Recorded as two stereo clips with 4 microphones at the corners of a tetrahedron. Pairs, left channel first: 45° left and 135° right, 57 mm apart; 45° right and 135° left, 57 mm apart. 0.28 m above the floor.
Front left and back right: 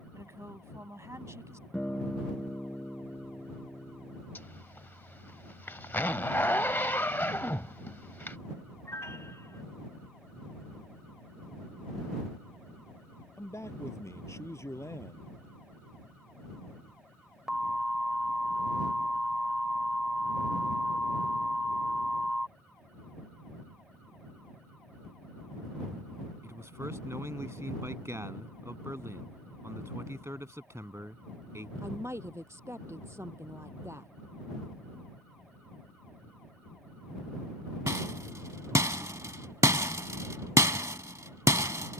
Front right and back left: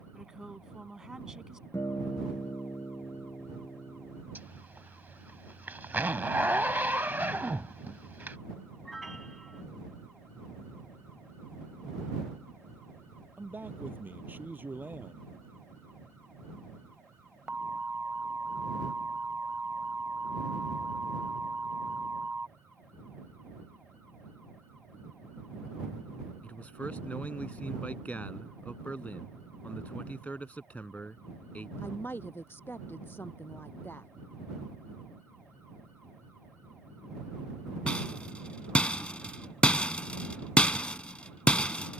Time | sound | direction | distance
0.1 | a woman speaking | 145° right | ?
1.7 | a guitar | 30° right | ?
4.3 | a zipper | 90° left | ?
8.8 | a piano | 40° left | ?
13.4 | a man speaking | 80° left | ?
17.5 | an alarm | 160° left | ?
26.4 | a man speaking | 105° right | ?
31.8 | a woman speaking | 95° right | ?
37.9 | a rattle | 115° right | ?